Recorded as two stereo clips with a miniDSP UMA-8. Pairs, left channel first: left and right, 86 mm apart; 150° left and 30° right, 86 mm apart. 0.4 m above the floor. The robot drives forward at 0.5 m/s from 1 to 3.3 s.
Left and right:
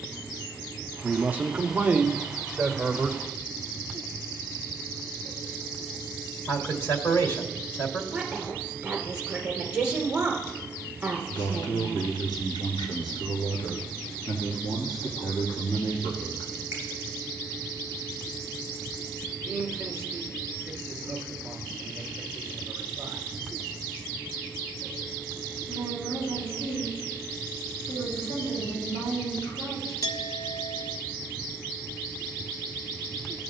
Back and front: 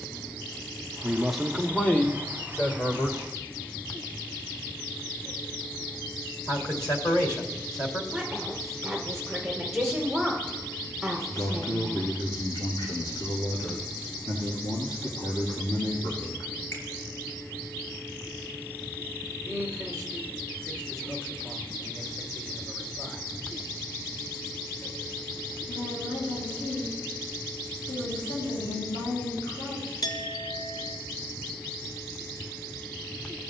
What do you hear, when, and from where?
1.0 s a man speaking: 90° right, 0.8 m; by 3.2 s 165° right, 1.4 m
6.5 s a man speaking: 150° left, 1.9 m
8.1 s a woman speaking: 130° right, 1.5 m
11.3 s a man speaking: 115° left, 5 m
16.7 s a finger snap: 155° right, 5 m
19.4 s a man speaking: 155° right, 2.5 m
25.7 s a woman speaking: 140° left, 4 m
30.0 s a clink: 120° left, 0.7 m